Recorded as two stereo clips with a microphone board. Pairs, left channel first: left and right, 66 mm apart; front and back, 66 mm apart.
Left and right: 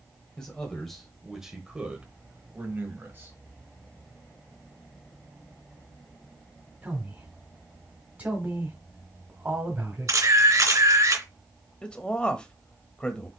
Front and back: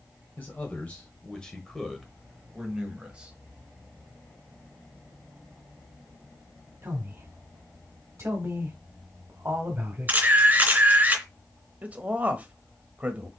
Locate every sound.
0.4 s a man speaking: 25° left, 1.2 m; by 3.3 s 115° right, 1.4 m
6.8 s a man speaking: 140° right, 1.3 m
10.1 s a camera shutter: 115° right, 2.5 m
11.8 s a man speaking: 145° left, 0.9 m